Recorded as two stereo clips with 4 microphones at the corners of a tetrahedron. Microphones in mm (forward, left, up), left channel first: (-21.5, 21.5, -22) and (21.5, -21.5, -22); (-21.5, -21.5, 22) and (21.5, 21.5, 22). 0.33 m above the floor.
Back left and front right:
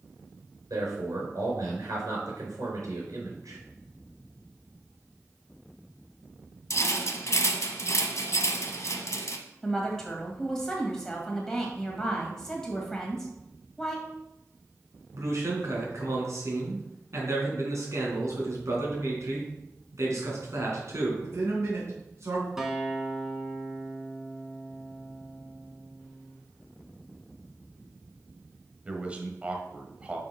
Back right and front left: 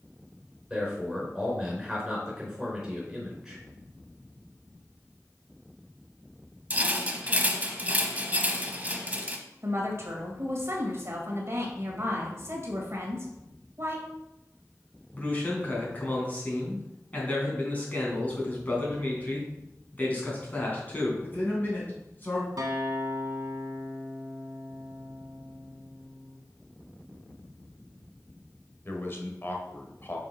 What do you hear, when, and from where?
0.7 s a man speaking: 40° right, 4 m
6.7 s a rattle: 105° left, 0.9 m
9.6 s a woman speaking: 55° left, 2.0 m
15.1 s a man speaking: 75° right, 3 m
21.2 s a man speaking: 80° right, 3 m
22.6 s a guitar: 35° left, 1.2 m
28.9 s a man speaking: 105° right, 1.3 m